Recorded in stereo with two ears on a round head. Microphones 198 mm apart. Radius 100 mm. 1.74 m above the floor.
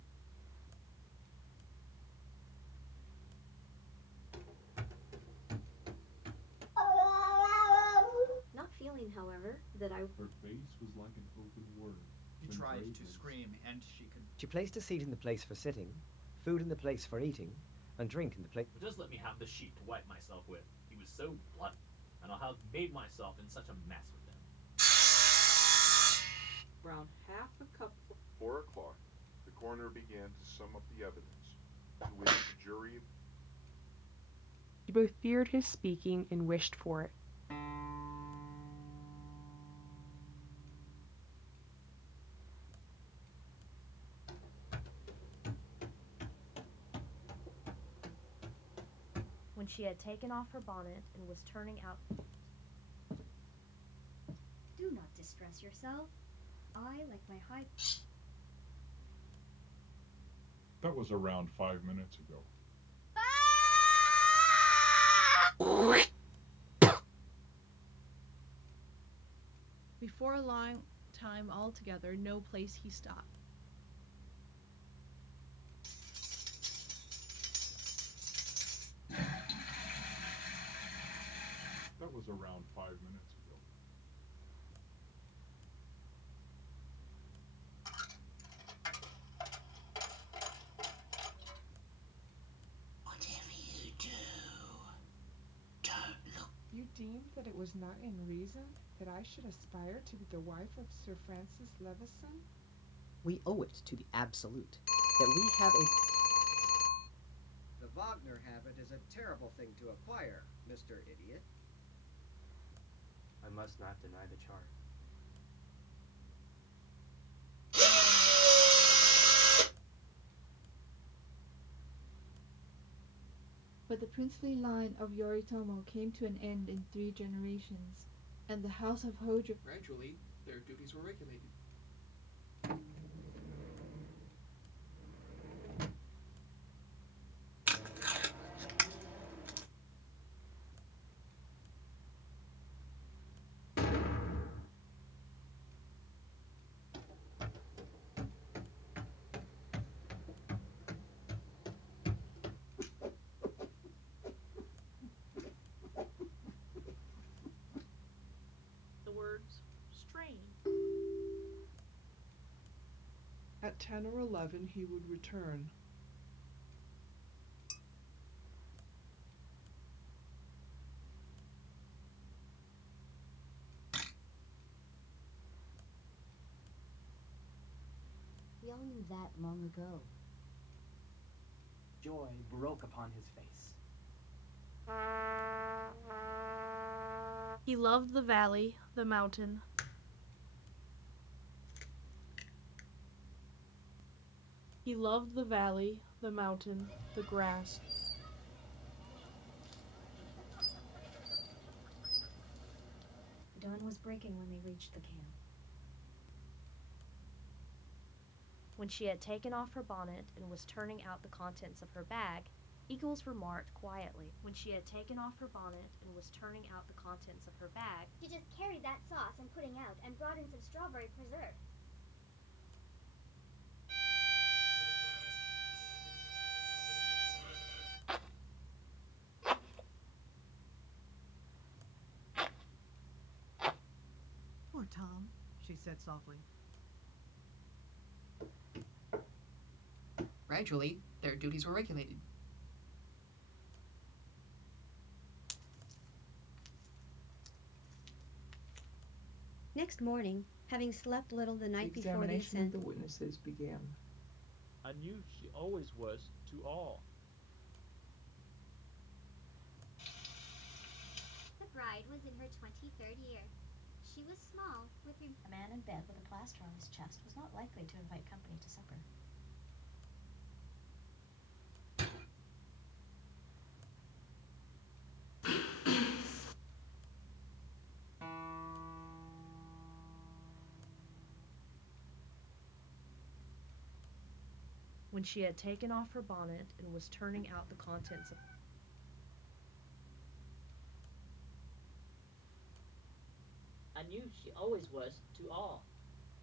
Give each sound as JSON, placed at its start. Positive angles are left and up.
{"t": 4.3, "sound": "running footsteps", "side_deg": -10, "distance_m": 2.5}
{"t": 6.8, "sound": "a scream", "side_deg": 20, "distance_m": 2.5}
{"t": 8.5, "sound": "a woman speaking", "side_deg": -5, "distance_m": 4.0}
{"t": 10.2, "sound": "a man speaking", "side_deg": 25, "distance_m": 2.0}
{"t": 12.4, "sound": "a man speaking", "side_deg": -60, "distance_m": 1.9}
{"t": 14.4, "sound": "a man speaking", "side_deg": 0, "distance_m": 0.7}
{"t": 18.7, "sound": "a man speaking", "side_deg": 0, "distance_m": 3.5}
{"t": 24.8, "sound": "sawing", "side_deg": -40, "distance_m": 0.7}
{"t": 26.8, "sound": "a woman speaking", "side_deg": -15, "distance_m": 4.5}
{"t": 28.2, "sound": "a man speaking", "side_deg": -10, "distance_m": 4.0}
{"t": 32.0, "sound": "a crack", "side_deg": -20, "distance_m": 0.7}
{"t": 34.9, "sound": "a woman speaking", "side_deg": -5, "distance_m": 0.5}
{"t": 37.5, "sound": "a guitar", "side_deg": 5, "distance_m": 2.5}
{"t": 44.3, "sound": "running footsteps", "side_deg": 45, "distance_m": 3.0}
{"t": 49.6, "sound": "a woman speaking", "side_deg": 10, "distance_m": 1.3}
{"t": 52.1, "sound": "footsteps", "side_deg": -15, "distance_m": 3.0}
{"t": 54.8, "sound": "a woman speaking", "side_deg": -35, "distance_m": 2.0}
{"t": 57.8, "sound": "cutlery clinking", "side_deg": 25, "distance_m": 0.9}
{"t": 60.8, "sound": "a man speaking", "side_deg": -30, "distance_m": 1.6}
{"t": 63.2, "sound": "a shout", "side_deg": 5, "distance_m": 1.2}
{"t": 65.6, "sound": "throat clearing", "side_deg": -5, "distance_m": 0.7}
{"t": 70.0, "sound": "a woman speaking", "side_deg": -50, "distance_m": 0.7}
{"t": 75.8, "sound": "cutlery clinking", "side_deg": -20, "distance_m": 4.5}
{"t": 79.1, "sound": "a toilet flushing", "side_deg": 40, "distance_m": 4.5}
{"t": 82.0, "sound": "a man speaking", "side_deg": -20, "distance_m": 2.5}
{"t": 87.8, "sound": "a dropped coin", "side_deg": 20, "distance_m": 4.0}
{"t": 93.1, "sound": "whispering", "side_deg": -25, "distance_m": 1.1}
{"t": 96.7, "sound": "a woman speaking", "side_deg": -25, "distance_m": 1.3}
{"t": 103.2, "sound": "a man speaking", "side_deg": 20, "distance_m": 0.7}
{"t": 104.9, "sound": "a phone ringing", "side_deg": 40, "distance_m": 0.9}
{"t": 107.8, "sound": "a man speaking", "side_deg": 50, "distance_m": 2.0}
{"t": 113.4, "sound": "a man speaking", "side_deg": 15, "distance_m": 3.5}
{"t": 117.7, "sound": "a drill", "side_deg": -25, "distance_m": 2.5}
{"t": 123.9, "sound": "a woman speaking", "side_deg": -25, "distance_m": 2.5}
{"t": 129.6, "sound": "a man speaking", "side_deg": 35, "distance_m": 3.5}
{"t": 132.6, "sound": "a sliding door", "side_deg": -40, "distance_m": 0.8}
{"t": 137.7, "sound": "tape being pulled", "side_deg": -10, "distance_m": 1.3}
{"t": 143.8, "sound": "an explosion", "side_deg": 50, "distance_m": 2.5}
{"t": 146.9, "sound": "running footsteps", "side_deg": -20, "distance_m": 2.5}
{"t": 152.8, "sound": "a whoosh", "side_deg": 10, "distance_m": 1.7}
{"t": 159.1, "sound": "a woman speaking", "side_deg": -70, "distance_m": 1.2}
{"t": 160.7, "sound": "a ringtone", "side_deg": 15, "distance_m": 1.0}
{"t": 163.6, "sound": "a woman speaking", "side_deg": -35, "distance_m": 1.3}
{"t": 167.7, "sound": "dishes clattering", "side_deg": 25, "distance_m": 3.0}
{"t": 173.9, "sound": "a camera shutter", "side_deg": 5, "distance_m": 4.0}
{"t": 178.6, "sound": "a woman speaking", "side_deg": 15, "distance_m": 1.1}
{"t": 182.0, "sound": "a man speaking", "side_deg": 5, "distance_m": 3.5}
{"t": 184.9, "sound": "a trumpet", "side_deg": -10, "distance_m": 0.7}
{"t": 187.7, "sound": "a woman speaking", "side_deg": -60, "distance_m": 0.6}
{"t": 189.8, "sound": "a crack", "side_deg": 50, "distance_m": 0.6}
{"t": 194.9, "sound": "a woman speaking", "side_deg": -25, "distance_m": 0.8}
{"t": 196.8, "sound": "a squeak", "side_deg": -5, "distance_m": 2.0}
{"t": 203.6, "sound": "a woman speaking", "side_deg": -30, "distance_m": 3.0}
{"t": 208.8, "sound": "a woman speaking", "side_deg": 0, "distance_m": 0.7}
{"t": 214.4, "sound": "a woman speaking", "side_deg": 75, "distance_m": 1.5}
{"t": 218.2, "sound": "a woman speaking", "side_deg": 35, "distance_m": 4.0}
{"t": 223.9, "sound": "a violin", "side_deg": -35, "distance_m": 3.0}
{"t": 228.1, "sound": "a zipper", "side_deg": -5, "distance_m": 0.7}
{"t": 234.7, "sound": "a man speaking", "side_deg": -65, "distance_m": 0.8}
{"t": 238.4, "sound": "knocking", "side_deg": -40, "distance_m": 3.5}
{"t": 240.5, "sound": "a man speaking", "side_deg": -75, "distance_m": 1.5}
{"t": 245.5, "sound": "a pop", "side_deg": 0, "distance_m": 1.6}
{"t": 249.8, "sound": "a woman speaking", "side_deg": 35, "distance_m": 1.0}
{"t": 251.8, "sound": "a woman speaking", "side_deg": 15, "distance_m": 2.5}
{"t": 254.8, "sound": "a man speaking", "side_deg": -20, "distance_m": 1.0}
{"t": 260.0, "sound": "frying", "side_deg": 30, "distance_m": 2.5}
{"t": 261.6, "sound": "a woman speaking", "side_deg": 60, "distance_m": 1.5}
{"t": 265.4, "sound": "a woman speaking", "side_deg": -5, "distance_m": 5.0}
{"t": 272.0, "sound": "a door slam", "side_deg": -25, "distance_m": 3.5}
{"t": 275.4, "sound": "throat clearing", "side_deg": 70, "distance_m": 0.7}
{"t": 278.2, "sound": "a guitar", "side_deg": -10, "distance_m": 2.5}
{"t": 285.1, "sound": "a woman speaking", "side_deg": -45, "distance_m": 0.9}
{"t": 287.4, "sound": "a cat meowing", "side_deg": -35, "distance_m": 3.5}
{"t": 293.9, "sound": "a man speaking", "side_deg": -25, "distance_m": 4.0}